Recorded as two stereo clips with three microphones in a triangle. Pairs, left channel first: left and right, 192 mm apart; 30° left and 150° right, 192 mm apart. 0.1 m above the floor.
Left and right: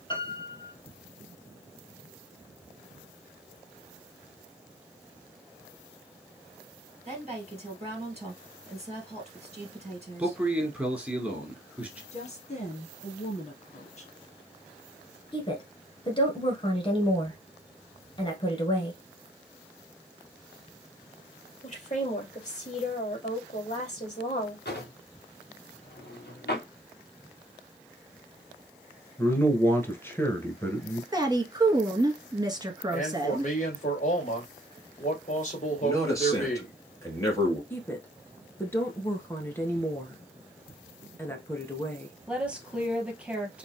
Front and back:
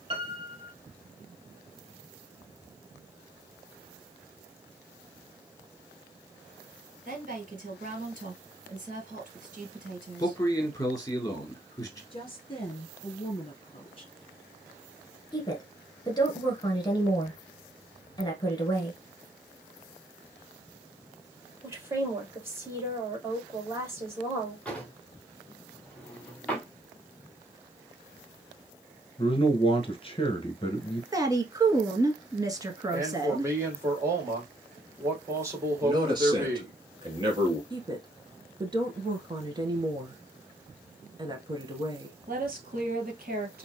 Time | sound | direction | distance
0.1 | a piano | 155° left | 2.5 m
7.0 | a woman speaking | 130° right | 2.5 m
10.2 | a man speaking | 15° right | 1.9 m
12.1 | a woman speaking | 70° left | 1.7 m
15.3 | a woman speaking | 70° left | 1.6 m
21.6 | a woman speaking | 135° left | 3.5 m
24.6 | a drawer | 115° left | 1.7 m
29.2 | a man speaking | 25° left | 1.2 m
31.1 | a woman speaking | 115° right | 1.1 m
32.9 | a man speaking | 135° left | 3 m
35.8 | a man speaking | 155° left | 2 m
37.7 | a woman speaking | 160° left | 1.3 m
42.3 | a woman speaking | 175° right | 2.0 m